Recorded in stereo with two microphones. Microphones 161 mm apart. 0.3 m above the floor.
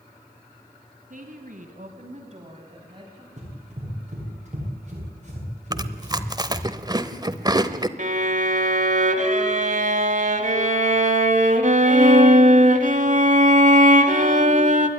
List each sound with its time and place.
1.1 s a woman speaking: 55° right (ahead or behind), 2.5 m; by 3.3 s 25° right (ahead or behind), 3 m
3.4 s running footsteps: 45° right (ahead or behind), 8.5 m
5.7 s chewing: 25° right (ahead or behind), 0.8 m
8.0 s a violin: 55° right (ahead or behind), 1.5 m